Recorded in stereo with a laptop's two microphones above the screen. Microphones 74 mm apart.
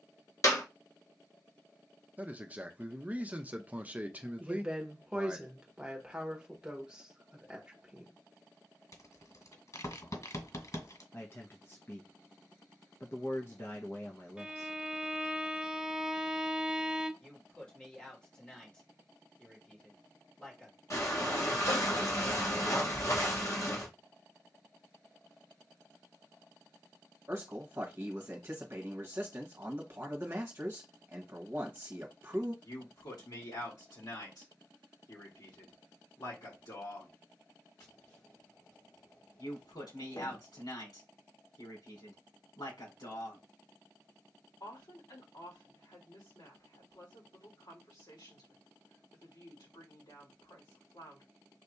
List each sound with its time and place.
0.4 s a clap: 45° left (ahead or behind), 1.1 m
2.2 s a man speaking: 20° right (ahead or behind), 0.6 m
4.4 s a woman speaking: 10° right (ahead or behind), 1.3 m
8.9 s a rattle: 55° left (ahead or behind), 1.6 m
11.1 s a man speaking: 30° left (ahead or behind), 0.7 m
14.4 s a violin: 10° right (ahead or behind), 0.7 m
17.2 s a man speaking: 15° left (ahead or behind), 1.5 m
20.9 s breathing: 45° left (ahead or behind), 1.0 m
27.3 s a man speaking: 25° right (ahead or behind), 1.3 m
32.6 s a man speaking: 65° left (ahead or behind), 2.5 m
37.8 s tapping: 55° left (ahead or behind), 1.5 m
39.4 s a man speaking: 75° left (ahead or behind), 2.5 m
44.6 s a woman speaking: 75° left (ahead or behind), 3.5 m